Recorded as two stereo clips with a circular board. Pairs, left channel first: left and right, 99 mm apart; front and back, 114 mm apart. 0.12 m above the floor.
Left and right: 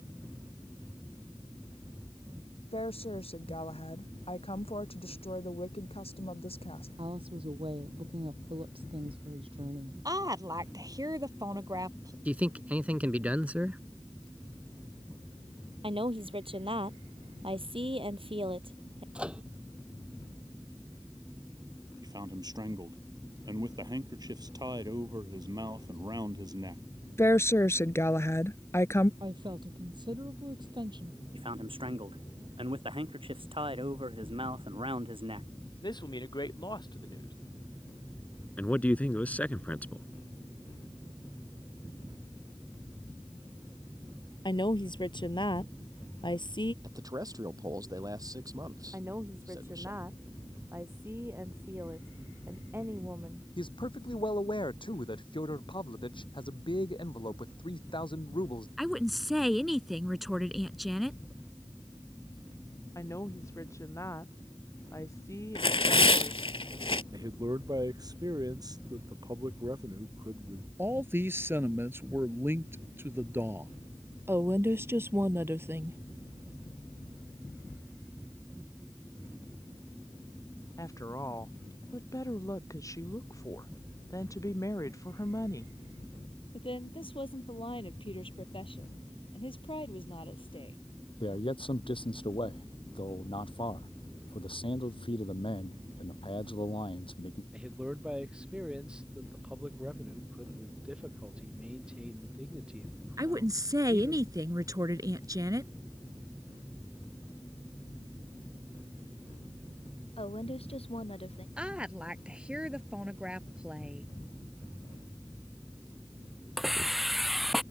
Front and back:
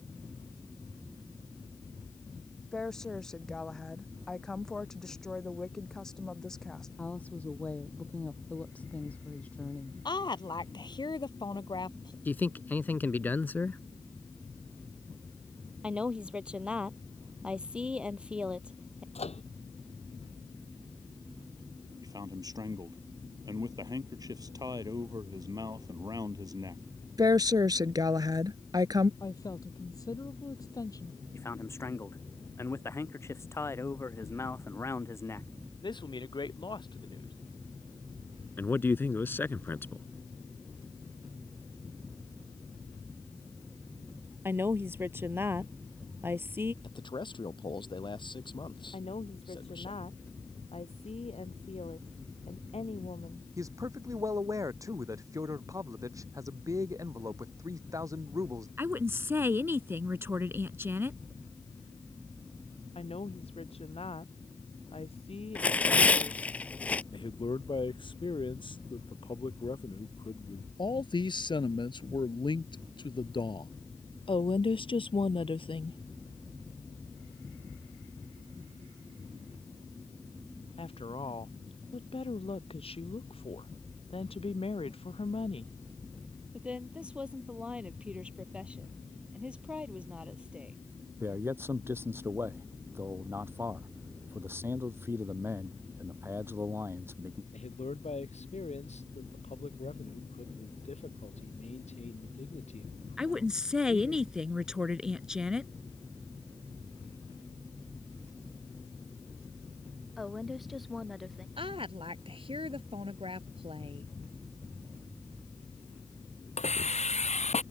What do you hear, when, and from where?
2.7 s a woman speaking: 85° left
7.0 s a woman speaking: 75° right
10.1 s a woman speaking: 45° right
12.2 s a man speaking: 40° right
15.8 s a woman speaking: 100° right
19.1 s a microwave: 10° right
22.0 s a man speaking: 130° right
27.2 s a woman speaking: 140° left
29.2 s a woman speaking: 55° right
31.3 s a man speaking: 65° right
35.8 s a man speaking: 50° left
38.6 s a man speaking: 40° left
44.5 s a woman speaking: 115° left
46.8 s a man speaking: 40° right
48.9 s a woman speaking: 25° right
53.6 s a man speaking: 120° left
58.8 s a woman speaking: straight behind
63.0 s a woman speaking: 30° left
65.5 s tearing paper: 75° left
67.1 s a man speaking: 45° right
70.8 s a man speaking: 30° right
74.3 s a woman speaking: 30° right
80.8 s a woman speaking: 35° left
86.5 s a woman speaking: 100° left
91.2 s a man speaking: 110° left
97.5 s a man speaking: 10° right
103.2 s a woman speaking: 100° right
110.2 s a woman speaking: 90° left
111.6 s a woman speaking: 170° right
116.6 s a hiss: 5° right